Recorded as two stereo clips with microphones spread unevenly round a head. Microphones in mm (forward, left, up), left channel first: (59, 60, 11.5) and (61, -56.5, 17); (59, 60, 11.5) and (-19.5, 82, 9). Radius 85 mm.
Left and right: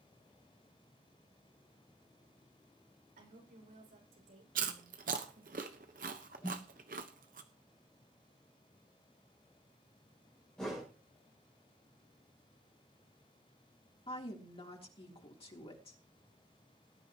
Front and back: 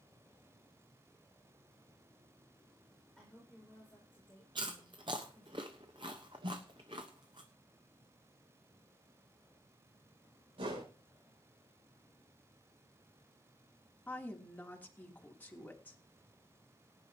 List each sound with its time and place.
3.2 s a woman speaking: 105° right, 5.5 m; by 5.5 s 90° right, 8 m
4.5 s chewing: 130° right, 1.0 m
6.4 s a snare drum: 160° left, 7 m
10.6 s a whoosh: 175° left, 6.5 m
14.1 s a woman speaking: 55° left, 3.5 m